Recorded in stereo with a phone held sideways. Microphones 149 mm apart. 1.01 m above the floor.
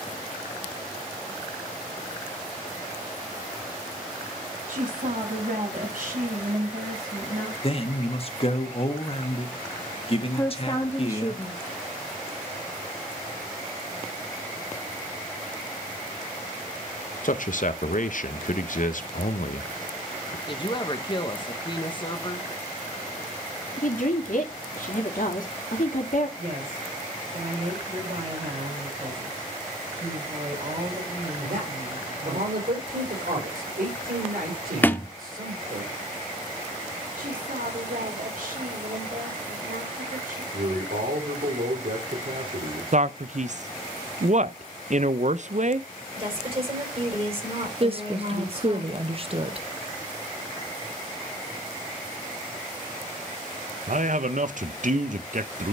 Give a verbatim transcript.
She saw the red of shame and embarrassment now. Then we must go all round it, giving a tap here. Such a separation could exist only. Did you ever kill a subpoena server? You could drink it. She never does. I think I'd bear. Yes. And I make her buy around the place. To enjoy all the time. That night, but on the thirteenth of August, eighteen nineteen, something. She saw the red of shame and embarrassment. Nearly all her below deck capacity. Socrates. What? In a worse way? Despotism of beauty is not. This was to be clearly understood. I have enough to do to get through.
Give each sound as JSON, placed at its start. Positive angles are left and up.
{"t": 4.7, "sound": "a woman speaking", "side_deg": -60, "distance_m": 5.5}
{"t": 7.6, "sound": "a man speaking", "side_deg": 40, "distance_m": 1.3}
{"t": 10.3, "sound": "a woman speaking", "side_deg": 20, "distance_m": 1.3}
{"t": 17.2, "sound": "a man speaking", "side_deg": 60, "distance_m": 0.9}
{"t": 20.5, "sound": "a woman speaking", "side_deg": 30, "distance_m": 1.1}
{"t": 23.8, "sound": "a woman speaking", "side_deg": 65, "distance_m": 2.5}
{"t": 26.4, "sound": "a woman speaking", "side_deg": -50, "distance_m": 5.0}
{"t": 31.4, "sound": "a man speaking", "side_deg": -75, "distance_m": 4.0}
{"t": 34.8, "sound": "a thud", "side_deg": 10, "distance_m": 0.7}
{"t": 37.2, "sound": "a woman speaking", "side_deg": -65, "distance_m": 3.5}
{"t": 40.5, "sound": "a man speaking", "side_deg": -65, "distance_m": 3.0}
{"t": 42.9, "sound": "a man speaking", "side_deg": -55, "distance_m": 0.5}
{"t": 46.1, "sound": "a woman speaking", "side_deg": -40, "distance_m": 4.5}
{"t": 47.8, "sound": "a woman speaking", "side_deg": -40, "distance_m": 1.1}
{"t": 53.9, "sound": "a man speaking", "side_deg": -60, "distance_m": 0.7}